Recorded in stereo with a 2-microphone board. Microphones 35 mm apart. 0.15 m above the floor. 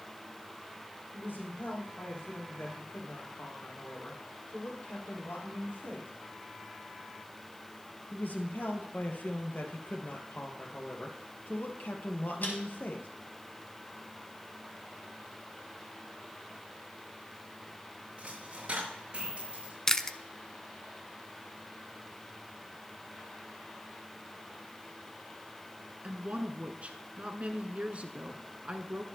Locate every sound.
1.1 s a woman speaking: 75° left (ahead or behind), 7 m
8.1 s a woman speaking: 55° left (ahead or behind), 2.5 m
12.4 s a man speaking: 55° left (ahead or behind), 6.5 m
18.2 s a dropped coin: 35° right (ahead or behind), 7 m
19.9 s chewing: 15° left (ahead or behind), 0.6 m
26.0 s a woman speaking: 40° right (ahead or behind), 1.4 m